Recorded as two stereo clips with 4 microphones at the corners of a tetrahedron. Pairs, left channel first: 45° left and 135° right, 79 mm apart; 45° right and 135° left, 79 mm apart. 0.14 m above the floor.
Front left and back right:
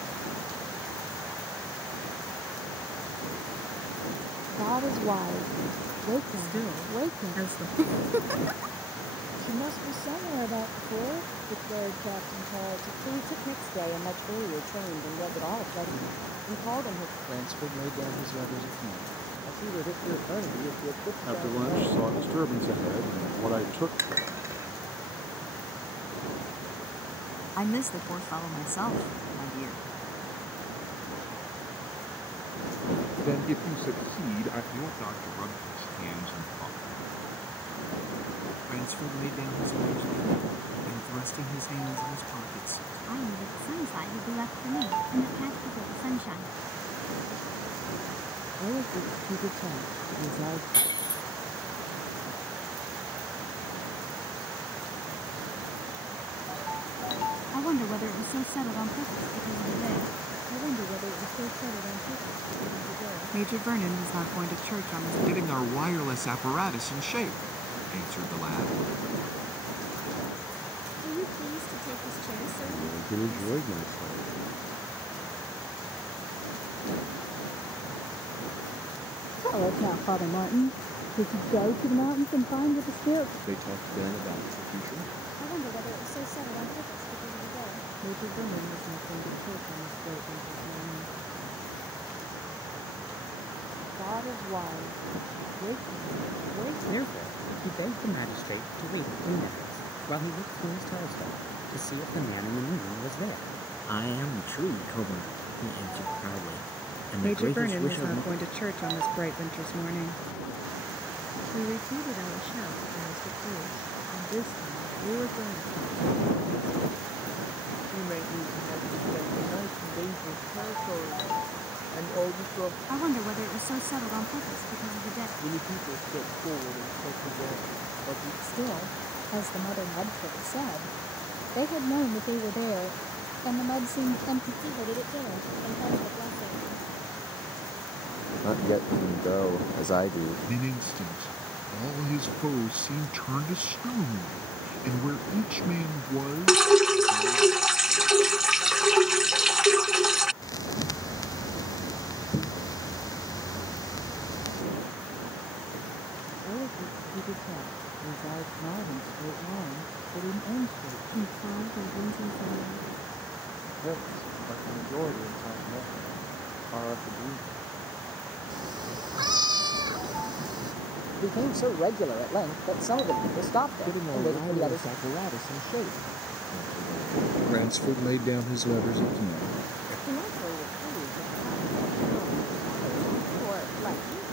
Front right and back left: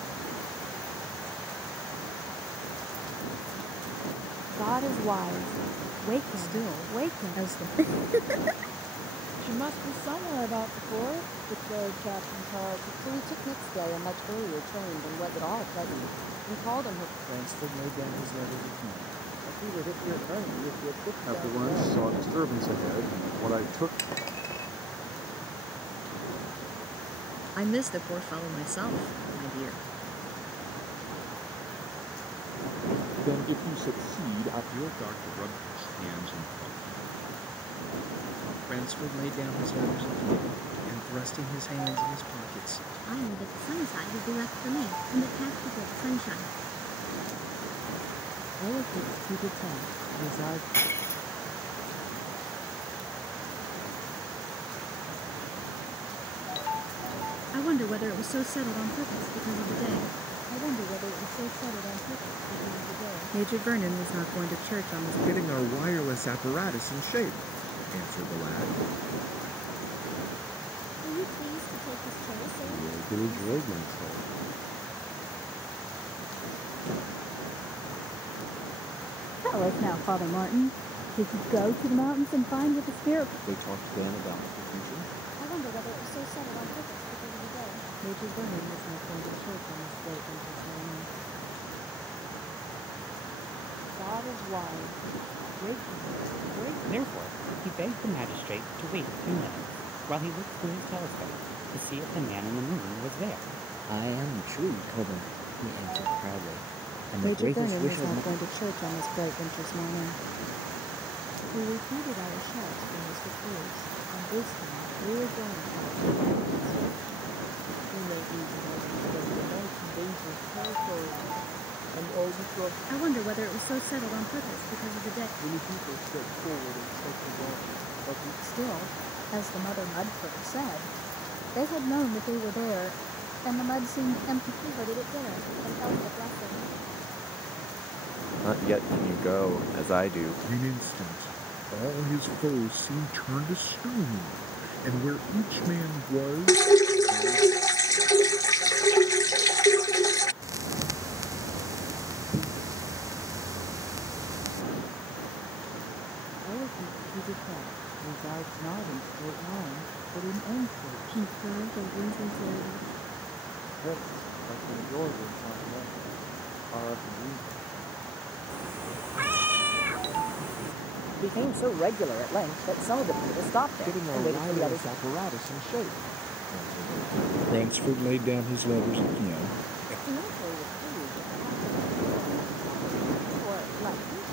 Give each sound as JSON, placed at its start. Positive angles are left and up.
{"t": 4.5, "sound": "a woman speaking", "azimuth_deg": -160}
{"t": 6.4, "sound": "a woman speaking", "azimuth_deg": -70}
{"t": 7.8, "sound": "a giggle", "azimuth_deg": 175}
{"t": 9.4, "sound": "a woman speaking", "azimuth_deg": -155}
{"t": 13.0, "sound": "a woman speaking", "azimuth_deg": -5}
{"t": 17.3, "sound": "a man speaking", "azimuth_deg": 145}
{"t": 19.5, "sound": "a man speaking", "azimuth_deg": 95}
{"t": 21.3, "sound": "a man speaking", "azimuth_deg": 160}
{"t": 24.0, "sound": "dishes clattering", "azimuth_deg": -90}
{"t": 27.6, "sound": "a woman speaking", "azimuth_deg": 60}
{"t": 33.2, "sound": "a man speaking", "azimuth_deg": 115}
{"t": 34.7, "sound": "a man speaking", "azimuth_deg": 80}
{"t": 38.7, "sound": "a man speaking", "azimuth_deg": 20}
{"t": 43.1, "sound": "a woman speaking", "azimuth_deg": -105}
{"t": 48.6, "sound": "a woman speaking", "azimuth_deg": -105}
{"t": 50.7, "sound": "breaking glass", "azimuth_deg": 15}
{"t": 57.5, "sound": "a woman speaking", "azimuth_deg": 45}
{"t": 60.5, "sound": "a woman speaking", "azimuth_deg": -100}
{"t": 63.3, "sound": "a woman speaking", "azimuth_deg": 180}
{"t": 65.3, "sound": "a man speaking", "azimuth_deg": -45}
{"t": 71.0, "sound": "a woman speaking", "azimuth_deg": -45}
{"t": 72.6, "sound": "a man speaking", "azimuth_deg": 0}
{"t": 79.4, "sound": "a woman speaking", "azimuth_deg": 25}
{"t": 83.5, "sound": "a man speaking", "azimuth_deg": -95}
{"t": 85.4, "sound": "a woman speaking", "azimuth_deg": -5}
{"t": 88.0, "sound": "a woman speaking", "azimuth_deg": -140}
{"t": 93.9, "sound": "a woman speaking", "azimuth_deg": 180}
{"t": 96.9, "sound": "a man speaking", "azimuth_deg": 70}
{"t": 103.9, "sound": "a man speaking", "azimuth_deg": 95}
{"t": 107.2, "sound": "a woman speaking", "azimuth_deg": -30}
{"t": 111.5, "sound": "a woman speaking", "azimuth_deg": 150}
{"t": 117.9, "sound": "a woman speaking", "azimuth_deg": 120}
{"t": 122.9, "sound": "a woman speaking", "azimuth_deg": -95}
{"t": 125.4, "sound": "a man speaking", "azimuth_deg": -20}
{"t": 128.4, "sound": "a woman speaking", "azimuth_deg": 0}
{"t": 134.6, "sound": "a woman speaking", "azimuth_deg": 65}
{"t": 138.4, "sound": "a man speaking", "azimuth_deg": 25}
{"t": 140.4, "sound": "a man speaking", "azimuth_deg": 170}
{"t": 146.5, "sound": "dripping", "azimuth_deg": -55}
{"t": 150.4, "sound": "a thud", "azimuth_deg": 85}
{"t": 156.4, "sound": "a woman speaking", "azimuth_deg": 15}
{"t": 161.1, "sound": "a woman speaking", "azimuth_deg": 50}
{"t": 163.6, "sound": "a man speaking", "azimuth_deg": -30}
{"t": 168.5, "sound": "a cat meowing", "azimuth_deg": -160}
{"t": 171.2, "sound": "a man speaking", "azimuth_deg": 15}
{"t": 173.8, "sound": "a man speaking", "azimuth_deg": 35}
{"t": 177.5, "sound": "a man speaking", "azimuth_deg": 75}
{"t": 180.1, "sound": "a woman speaking", "azimuth_deg": 110}